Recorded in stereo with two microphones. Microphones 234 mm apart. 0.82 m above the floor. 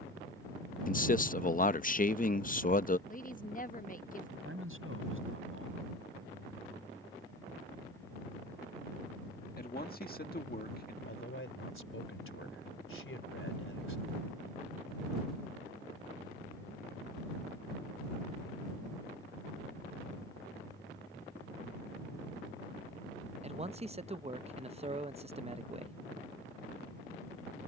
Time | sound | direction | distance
0.9 | a man speaking | 40° left (ahead or behind) | ?
3.1 | a woman speaking | 35° left (ahead or behind) | ?
4.4 | a man speaking | 65° right (ahead or behind) | ?
9.6 | a man speaking | 40° left (ahead or behind) | ?
11.0 | a man speaking | 65° left (ahead or behind) | ?
23.4 | a man speaking | 30° right (ahead or behind) | ?